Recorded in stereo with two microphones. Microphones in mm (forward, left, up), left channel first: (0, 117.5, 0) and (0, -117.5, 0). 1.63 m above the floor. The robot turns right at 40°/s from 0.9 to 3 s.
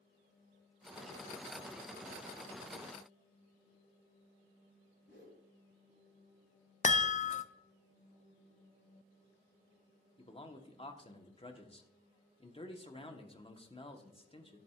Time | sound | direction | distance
5.1 | a whoosh | 50° left (ahead or behind) | 4.5 m
6.8 | a chime | 30° left (ahead or behind) | 0.6 m
10.2 | a man speaking | 25° left (ahead or behind) | 1.1 m